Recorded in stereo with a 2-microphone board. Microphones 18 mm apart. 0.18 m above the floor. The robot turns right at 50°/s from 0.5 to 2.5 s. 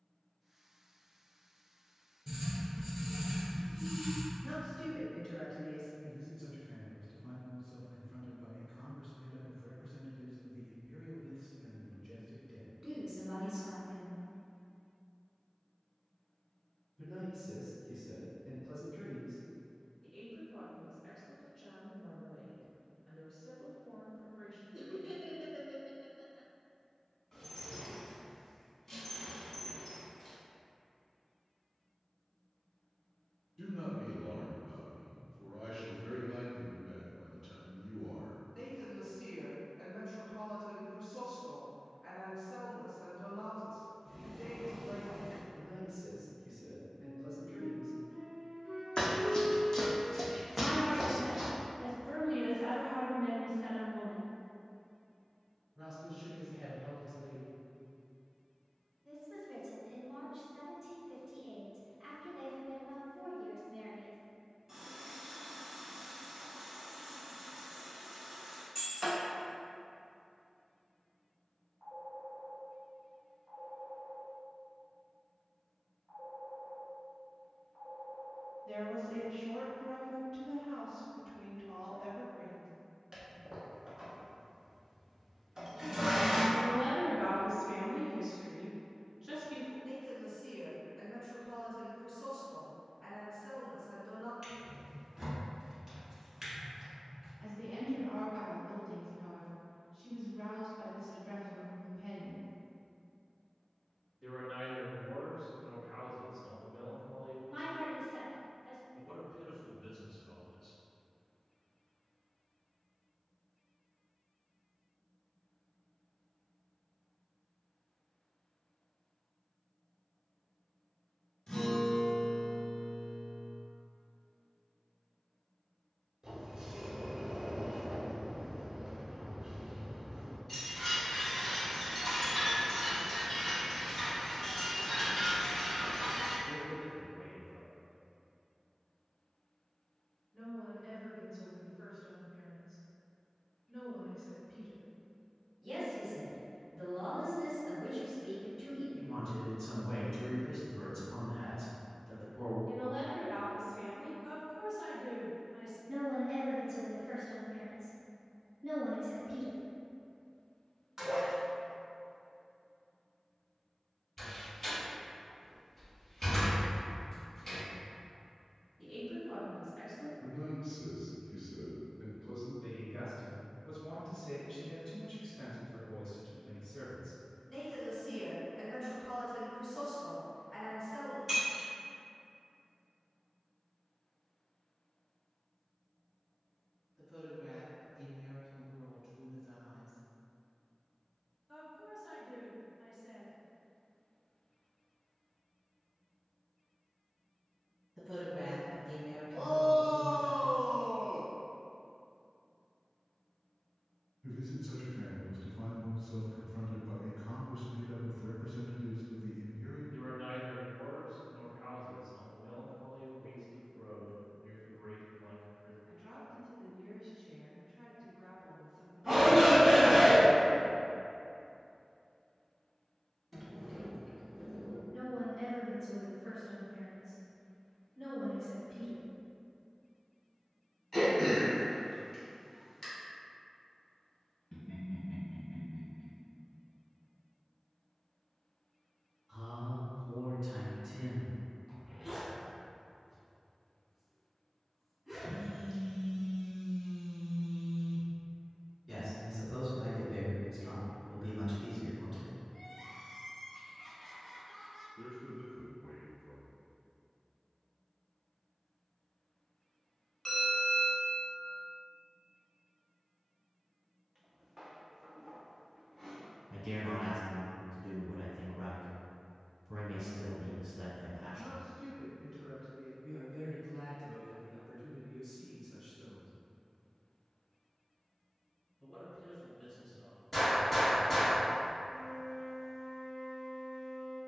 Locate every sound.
2.3 s writing: 5° right (ahead or behind), 1.6 m; by 4.2 s 15° right (ahead or behind), 1.6 m
4.4 s a woman speaking: 25° left (ahead or behind), 1.0 m
6.0 s a man speaking: 30° left (ahead or behind), 1.6 m
12.8 s a woman speaking: 35° right (ahead or behind), 1.4 m
17.0 s a man speaking: 10° right (ahead or behind), 1.1 m
20.0 s a woman speaking: 20° left (ahead or behind), 1.7 m
24.7 s laughter: 25° right (ahead or behind), 1.5 m
27.3 s dishes clattering: 30° left (ahead or behind), 0.8 m
33.6 s a man speaking: 5° left (ahead or behind), 1.0 m
38.5 s a woman speaking: 25° left (ahead or behind), 1.8 m
44.0 s boiling: 5° left (ahead or behind), 1.8 m
45.5 s a man speaking: 10° right (ahead or behind), 1.3 m
47.0 s a flute: 65° right (ahead or behind), 0.6 m
49.0 s running footsteps: 75° left (ahead or behind), 0.7 m; by 51.5 s 15° right (ahead or behind), 1.1 m
50.6 s a woman speaking: 10° left (ahead or behind), 2.0 m
55.8 s a woman speaking: 15° right (ahead or behind), 1.1 m
59.0 s a woman speaking: 25° right (ahead or behind), 1.6 m
64.7 s a running tap: 35° right (ahead or behind), 1.1 m
68.8 s breaking glass: 5° right (ahead or behind), 1.2 m
71.8 s a phone ringing: 10° left (ahead or behind), 1.8 m
78.7 s a woman speaking: 25° right (ahead or behind), 1.6 m
83.1 s a toilet flushing: 30° right (ahead or behind), 0.8 m
86.5 s a woman speaking: 30° right (ahead or behind), 1.8 m
89.8 s a woman speaking: 30° left (ahead or behind), 1.6 m
94.4 s a drawer: 25° right (ahead or behind), 1.1 m
97.4 s a woman speaking: 5° right (ahead or behind), 1.6 m
104.2 s a man speaking: 5° left (ahead or behind), 1.3 m
107.5 s a woman speaking: 10° right (ahead or behind), 1.2 m
108.9 s a man speaking: 30° left (ahead or behind), 1.7 m
121.5 s a guitar: 70° left (ahead or behind), 1.1 m
126.2 s a sliding door: 50° right (ahead or behind), 0.6 m
130.5 s a chime: 10° left (ahead or behind), 1.3 m
136.4 s a man speaking: 25° left (ahead or behind), 1.3 m
140.3 s a woman speaking: 10° left (ahead or behind), 1.6 m
145.6 s a woman speaking: 15° right (ahead or behind), 1.9 m
148.9 s a man speaking: 30° left (ahead or behind), 1.8 m
152.7 s a woman speaking: 10° right (ahead or behind), 1.2 m
154.2 s a woman speaking: centre (ahead or behind), 1.8 m
155.9 s a woman speaking: 25° right (ahead or behind), 1.3 m
161.0 s dishes clattering: 30° right (ahead or behind), 1.2 m
164.2 s a door slam: 25° left (ahead or behind), 1.9 m
168.8 s a woman speaking: 5° left (ahead or behind), 1.4 m
170.2 s a man speaking: 20° left (ahead or behind), 1.8 m
172.6 s a man speaking: 25° left (ahead or behind), 1.3 m
177.5 s a woman speaking: 30° left (ahead or behind), 1.7 m
181.3 s breaking glass: 10° right (ahead or behind), 1.5 m
187.0 s a woman speaking: 20° right (ahead or behind), 1.6 m
191.5 s a woman speaking: 10° right (ahead or behind), 1.0 m
198.0 s a woman speaking: 20° right (ahead or behind), 1.5 m
199.3 s a shout: 30° right (ahead or behind), 1.5 m
204.2 s a man speaking: 5° right (ahead or behind), 1.0 m
209.9 s a man speaking: 20° right (ahead or behind), 1.7 m
215.8 s a woman speaking: 5° right (ahead or behind), 1.2 m
219.0 s a shout: 20° right (ahead or behind), 1.8 m
223.3 s a sliding door: centre (ahead or behind), 0.9 m
224.9 s a woman speaking: 10° right (ahead or behind), 1.1 m
230.9 s throat clearing: 15° left (ahead or behind), 1.2 m
234.5 s laughter: 35° left (ahead or behind), 1.6 m
239.3 s a man speaking: 20° right (ahead or behind), 1.3 m
241.7 s a zipper: 5° right (ahead or behind), 0.6 m
245.2 s a phone buzzing: centre (ahead or behind), 0.9 m
248.9 s a man speaking: 5° left (ahead or behind), 1.9 m
252.5 s crying: 20° left (ahead or behind), 0.9 m
255.0 s a man speaking: 20° left (ahead or behind), 1.2 m
260.2 s a bell: 35° left (ahead or behind), 0.9 m
264.1 s footsteps: 35° right (ahead or behind), 0.7 m; by 266.4 s 25° left (ahead or behind), 1.8 m
266.5 s a man speaking: 30° right (ahead or behind), 1.2 m
271.4 s a woman speaking: 5° left (ahead or behind), 1.0 m
273.0 s a man speaking: 20° left (ahead or behind), 1.3 m
278.8 s a man speaking: 30° left (ahead or behind), 1.3 m
280.3 s a gunshot: 25° left (ahead or behind), 1.6 m
281.9 s a flute: 25° left (ahead or behind), 1.0 m